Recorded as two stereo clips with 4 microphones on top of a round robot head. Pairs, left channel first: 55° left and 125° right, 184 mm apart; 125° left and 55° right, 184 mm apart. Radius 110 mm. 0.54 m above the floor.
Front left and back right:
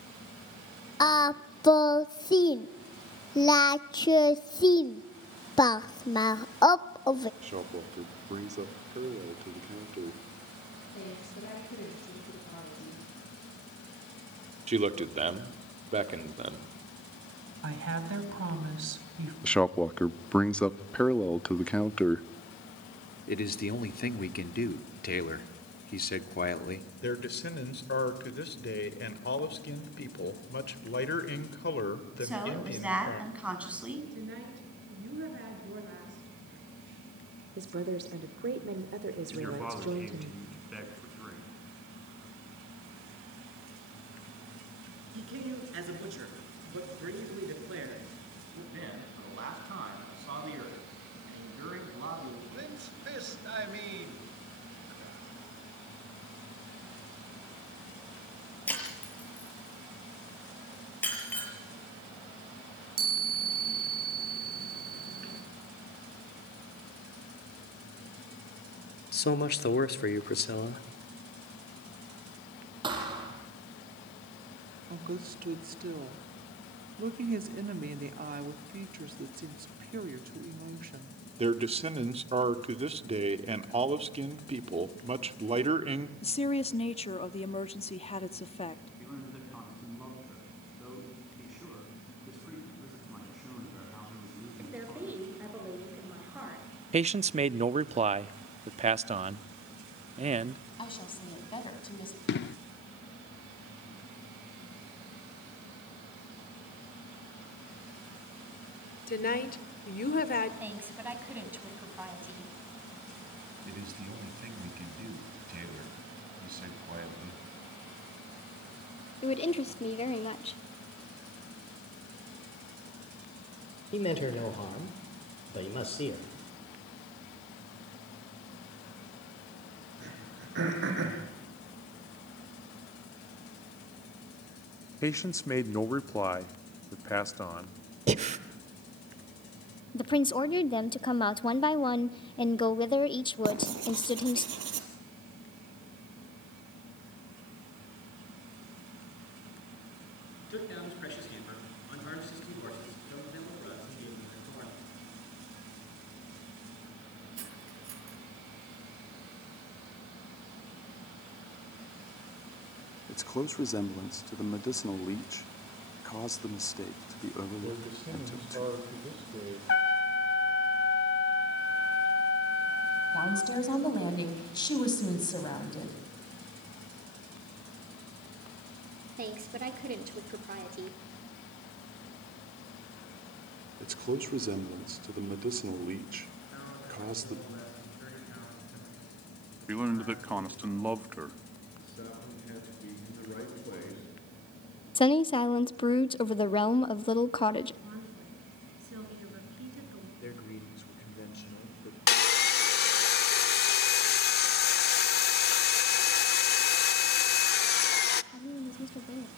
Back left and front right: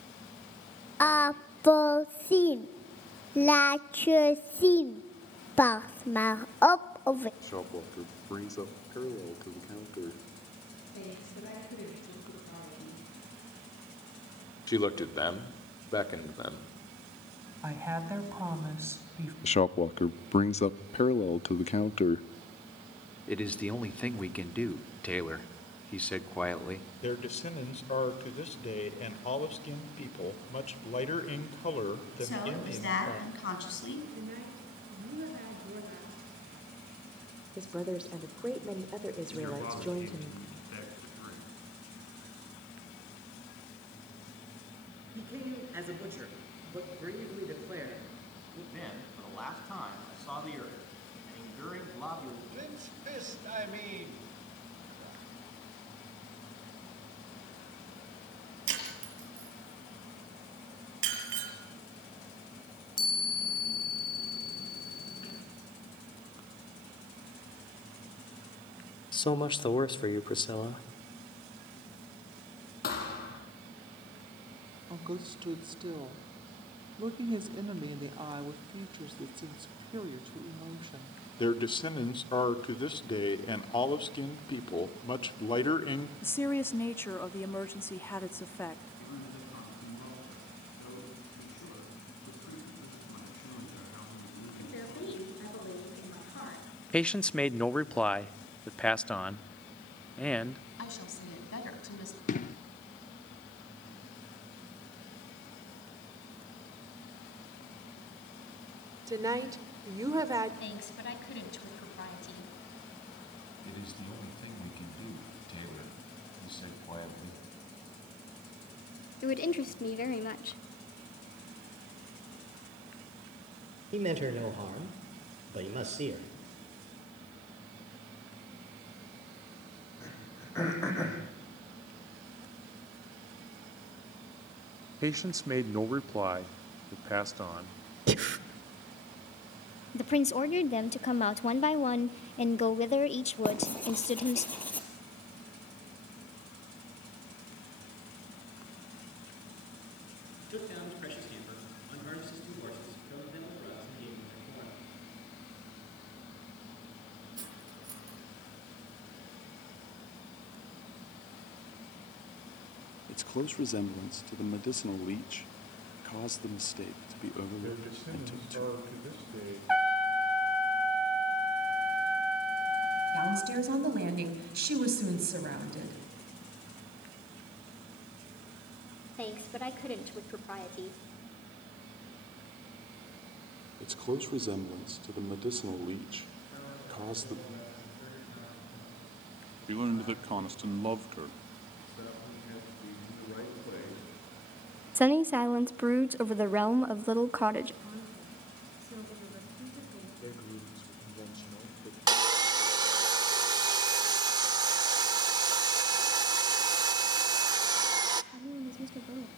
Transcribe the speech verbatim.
appelsien, laat je zien. Pas maar op of ik. Shoplifter brings up parallel to the counter. She looked at them, beckoned them. I have their promise. The shopwalker brings up parallel to the counter. It is the only thing we can do, Taylor, he said quietly. Their descendants are to this day an olive-skinned people, much lighter in color than so, the Indians. So, is that unconsciously? Tonight, you have had your last. His brothers and a great many other Israelites joined him. He came as a butcher, but bravely declared, when, for the last time, I saw the earth, enduring blood with Flint's fist, I mean. So much the worse for you, Priscilla. Uncle stood still, looking his enemy in the eye with features that seemed superior to emotion. Their descendants are to this day an olive-skinned people, much lighter in... The serious nature of the emergency had its effect. Patience made no reply, but passed on, and... I shall say it better to Miss... Tonight, you have had... Thanks, but I couldn't with propriety. It is the only thing we can do, Taylor, he said quietly. It would interest me very much. He meant her no harm, but you must see her. Patience made no reply, but passed on. The prince ordered them to come out one by one and go whither each would, and stood himself. Took down his precious hamper, unharnessed his two horses, jumped them with rugs, and gave them their corn. Its close resemblance to the medicinal leech caused the mistake to be overlooked and took to. Downstairs on the landing, she was soon surrounded. Thanks, but I couldn't with propriety. Its close resemblance to the medicinal leech caused the... We learned that Coniston loved her. Sunny silence broods over the realm of little cottages.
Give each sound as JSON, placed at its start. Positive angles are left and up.
{"t": 1.0, "sound": "singing", "azimuth_deg": 65, "distance_m": 0.7}
{"t": 7.4, "sound": "a man speaking", "azimuth_deg": -165, "distance_m": 2.0}
{"t": 10.9, "sound": "a woman speaking", "azimuth_deg": 90, "distance_m": 9.0}
{"t": 14.7, "sound": "a man speaking", "azimuth_deg": -170, "distance_m": 1.7}
{"t": 17.6, "sound": "a woman speaking", "azimuth_deg": -130, "distance_m": 3.5}
{"t": 19.4, "sound": "a man speaking", "azimuth_deg": 130, "distance_m": 0.7}
{"t": 23.3, "sound": "a man speaking", "azimuth_deg": 45, "distance_m": 1.5}
{"t": 27.0, "sound": "a man speaking", "azimuth_deg": 75, "distance_m": 2.0}
{"t": 32.2, "sound": "a woman speaking", "azimuth_deg": 150, "distance_m": 6.5}
{"t": 34.1, "sound": "a woman speaking", "azimuth_deg": -95, "distance_m": 9.5}
{"t": 37.6, "sound": "a woman speaking", "azimuth_deg": -135, "distance_m": 1.8}
{"t": 39.3, "sound": "a man speaking", "azimuth_deg": 145, "distance_m": 5.5}
{"t": 45.1, "sound": "a man speaking", "azimuth_deg": -130, "distance_m": 8.0}
{"t": 48.7, "sound": "a man speaking", "azimuth_deg": -145, "distance_m": 4.0}
{"t": 52.5, "sound": "a man speaking", "azimuth_deg": -100, "distance_m": 4.0}
{"t": 58.7, "sound": "breaking glass", "azimuth_deg": -30, "distance_m": 6.5}
{"t": 63.0, "sound": "a chime", "azimuth_deg": -170, "distance_m": 9.0}
{"t": 69.1, "sound": "a man speaking", "azimuth_deg": 65, "distance_m": 1.2}
{"t": 72.8, "sound": "a thud", "azimuth_deg": 165, "distance_m": 5.5}
{"t": 74.9, "sound": "a woman speaking", "azimuth_deg": -110, "distance_m": 1.5}
{"t": 81.4, "sound": "a man speaking", "azimuth_deg": -175, "distance_m": 1.6}
{"t": 86.2, "sound": "a woman speaking", "azimuth_deg": 60, "distance_m": 1.0}
{"t": 89.0, "sound": "a man speaking", "azimuth_deg": 145, "distance_m": 5.5}
{"t": 94.6, "sound": "a woman speaking", "azimuth_deg": 150, "distance_m": 8.0}
{"t": 96.9, "sound": "a man speaking", "azimuth_deg": -150, "distance_m": 0.7}
{"t": 100.8, "sound": "a woman speaking", "azimuth_deg": 115, "distance_m": 4.5}
{"t": 102.3, "sound": "an explosion", "azimuth_deg": 80, "distance_m": 0.5}
{"t": 109.1, "sound": "a woman speaking", "azimuth_deg": 20, "distance_m": 1.8}
{"t": 110.6, "sound": "a woman speaking", "azimuth_deg": 155, "distance_m": 5.0}
{"t": 113.6, "sound": "a man speaking", "azimuth_deg": -170, "distance_m": 4.0}
{"t": 119.2, "sound": "a woman speaking", "azimuth_deg": 100, "distance_m": 1.1}
{"t": 123.9, "sound": "a man speaking", "azimuth_deg": -5, "distance_m": 2.0}
{"t": 130.0, "sound": "throat clearing", "azimuth_deg": -155, "distance_m": 7.0}
{"t": 135.0, "sound": "a man speaking", "azimuth_deg": -5, "distance_m": 0.6}
{"t": 138.1, "sound": "breathing", "azimuth_deg": -75, "distance_m": 0.9}
{"t": 139.9, "sound": "a woman speaking", "azimuth_deg": 100, "distance_m": 0.7}
{"t": 143.4, "sound": "writing", "azimuth_deg": -150, "distance_m": 3.5}
{"t": 150.4, "sound": "a man speaking", "azimuth_deg": 80, "distance_m": 9.0}
{"t": 157.4, "sound": "cutlery clinking", "azimuth_deg": -125, "distance_m": 8.0}
{"t": 163.1, "sound": "a man speaking", "azimuth_deg": 120, "distance_m": 0.8}
{"t": 167.6, "sound": "a man speaking", "azimuth_deg": -70, "distance_m": 3.0}
{"t": 169.7, "sound": "a trumpet", "azimuth_deg": 35, "distance_m": 4.5}
{"t": 173.1, "sound": "a woman speaking", "azimuth_deg": -15, "distance_m": 4.5}
{"t": 179.2, "sound": "a woman speaking", "azimuth_deg": -155, "distance_m": 2.0}
{"t": 183.8, "sound": "a man speaking", "azimuth_deg": -110, "distance_m": 2.0}
{"t": 186.4, "sound": "a man speaking", "azimuth_deg": 65, "distance_m": 7.0}
{"t": 189.7, "sound": "a man speaking", "azimuth_deg": -55, "distance_m": 0.8}
{"t": 191.8, "sound": "a man speaking", "azimuth_deg": 90, "distance_m": 10.0}
{"t": 194.9, "sound": "a woman speaking", "azimuth_deg": 20, "distance_m": 0.8}
{"t": 197.8, "sound": "a woman speaking", "azimuth_deg": -125, "distance_m": 6.0}
{"t": 200.2, "sound": "a man speaking", "azimuth_deg": 65, "distance_m": 2.5}
{"t": 202.1, "sound": "sawing", "azimuth_deg": 15, "distance_m": 0.7}
{"t": 208.3, "sound": "a woman speaking", "azimuth_deg": 5, "distance_m": 1.1}